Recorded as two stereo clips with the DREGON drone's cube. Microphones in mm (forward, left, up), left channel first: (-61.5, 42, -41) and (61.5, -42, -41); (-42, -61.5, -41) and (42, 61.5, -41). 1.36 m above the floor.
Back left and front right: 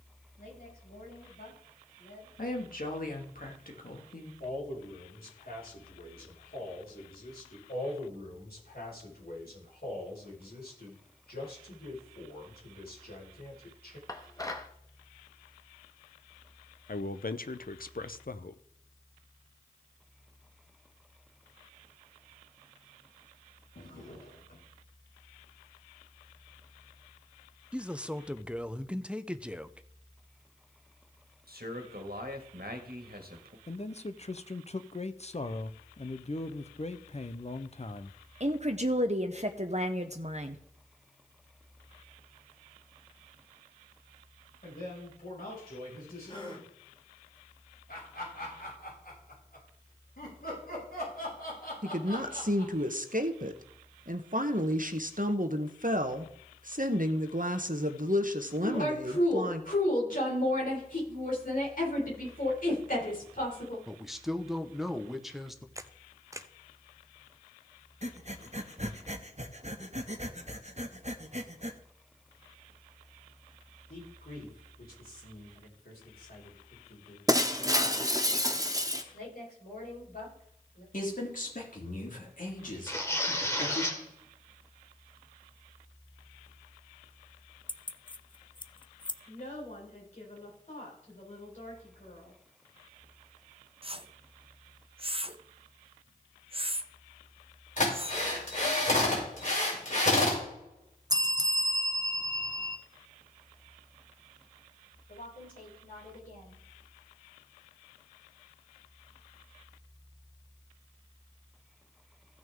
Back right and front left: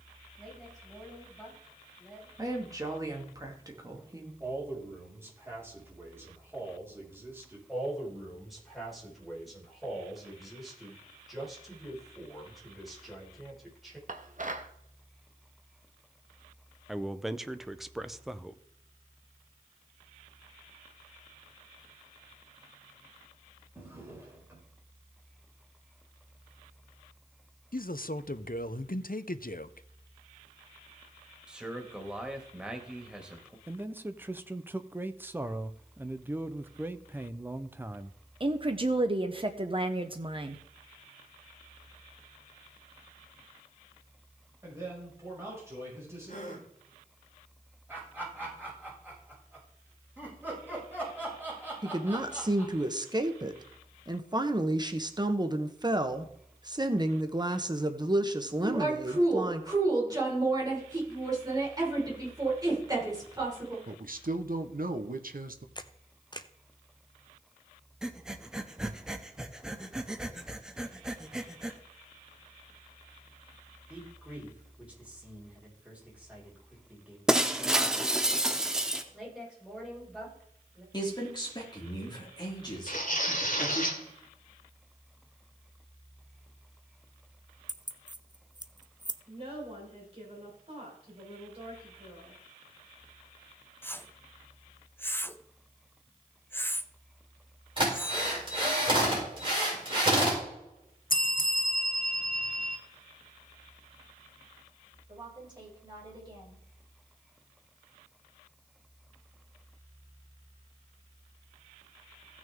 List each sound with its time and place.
0.4 s a woman speaking: 150° left, 6 m
2.4 s a woman speaking: 125° left, 2.0 m
4.4 s a man speaking: 130° left, 4.5 m
7.7 s a man speaking: 145° left, 4.5 m
14.1 s dishes clattering: 80° left, 1.0 m
16.9 s a man speaking: 145° left, 0.6 m
23.8 s a drawer: 130° left, 3 m
27.7 s a man speaking: 115° right, 0.5 m
31.5 s a man speaking: 30° right, 1.8 m
33.7 s a man speaking: 130° left, 0.6 m
38.4 s a woman speaking: 5° left, 0.7 m
44.6 s a man speaking: 130° left, 5.5 m
46.3 s a gasp: 155° right, 2.5 m
47.9 s laughter: 135° left, 7 m
51.8 s a woman speaking: 5° right, 1.0 m
58.6 s a woman speaking: 120° left, 4.5 m
63.9 s a man speaking: 55° left, 1.0 m
65.8 s a camera shutter: 90° right, 0.6 m
68.0 s breathing: 30° right, 0.9 m
73.9 s a man speaking: 140° left, 4.5 m
77.3 s breaking glass: 25° right, 0.9 m
79.1 s a woman speaking: 145° left, 6.5 m
80.9 s a man speaking: 175° left, 3 m
82.9 s tearing paper: 140° right, 1.9 m
87.7 s keys jangling: 105° left, 0.6 m
89.3 s a woman speaking: 105° left, 4.5 m
93.8 s a whoosh: 55° right, 0.5 m
97.8 s a drill: 110° left, 5.5 m
101.1 s a bell: 100° right, 0.8 m
105.1 s a woman speaking: 115° left, 6 m